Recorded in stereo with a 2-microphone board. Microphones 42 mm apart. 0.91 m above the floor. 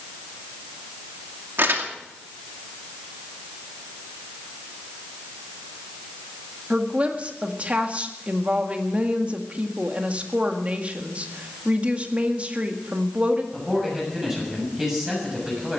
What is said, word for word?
Her glimpse of tasks involving millions of people and a score of nations reduced Main Street from bloated... Before it had finished with him, his sensitively colored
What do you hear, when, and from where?
1.6 s crumpling: 65° right (ahead or behind), 2.5 m
6.7 s a woman speaking: 35° right (ahead or behind), 1.9 m
13.5 s a man speaking: 15° right (ahead or behind), 7 m